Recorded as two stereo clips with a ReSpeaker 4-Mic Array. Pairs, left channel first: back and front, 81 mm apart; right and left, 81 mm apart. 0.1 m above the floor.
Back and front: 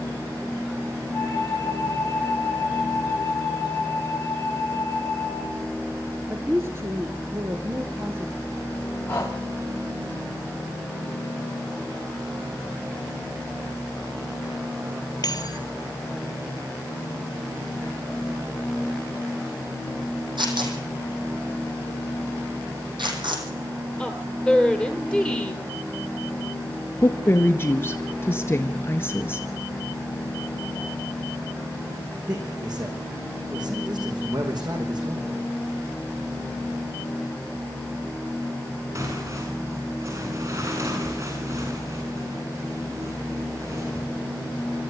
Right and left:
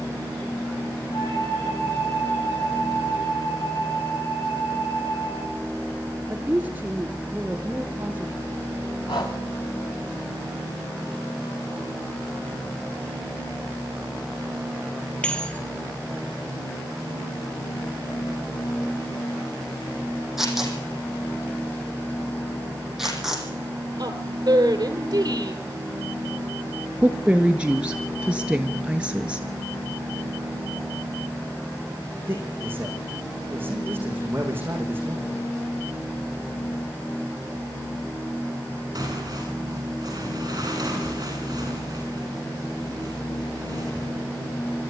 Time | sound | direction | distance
1.1 | a flute | 110° right | 6 m
6.3 | a woman speaking | 35° left | 1.4 m
9.1 | breathing | 115° right | 4.5 m
15.2 | a bell | 165° right | 1.1 m
20.4 | tearing paper | 5° left | 4.5 m
24.0 | a woman speaking | 90° left | 2.0 m
27.0 | a woman speaking | 155° left | 1.2 m
32.3 | a man speaking | 25° left | 5 m
39.0 | tearing paper | 45° left | 9 m